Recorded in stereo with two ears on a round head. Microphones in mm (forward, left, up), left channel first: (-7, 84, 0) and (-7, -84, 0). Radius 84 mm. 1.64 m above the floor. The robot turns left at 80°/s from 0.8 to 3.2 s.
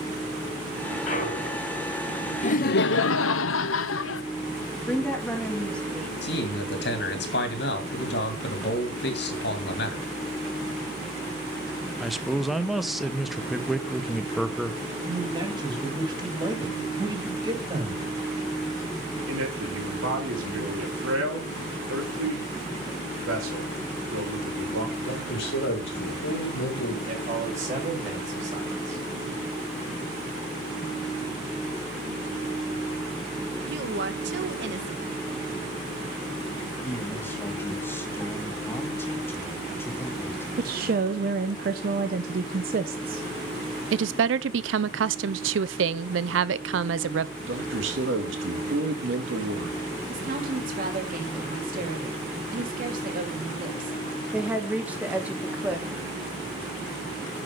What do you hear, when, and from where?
1.1 s a clunk: 140° left, 5.5 m; by 1.6 s 95° left, 5.5 m
2.4 s laughter: 140° left, 0.8 m; by 4.2 s 80° left, 0.8 m
4.9 s a woman speaking: 5° left (ahead or behind), 2.5 m
6.2 s a man speaking: 60° left (ahead or behind), 2.5 m
12.0 s a man speaking: centre (ahead or behind), 0.9 m
15.0 s a man speaking: 25° right (ahead or behind), 3 m
19.3 s a man speaking: 85° right, 4 m
25.0 s a man speaking: 80° left, 4 m
27.1 s a man speaking: 40° right (ahead or behind), 5 m
33.6 s a woman speaking: 65° right (ahead or behind), 1.2 m
36.8 s a man speaking: 10° left (ahead or behind), 2.5 m
40.6 s a woman speaking: 50° right (ahead or behind), 0.7 m
43.9 s a woman speaking: 75° right (ahead or behind), 0.6 m
47.4 s a man speaking: 70° right (ahead or behind), 2.5 m
50.1 s a woman speaking: 50° right (ahead or behind), 3 m
54.3 s a woman speaking: 10° right (ahead or behind), 2.0 m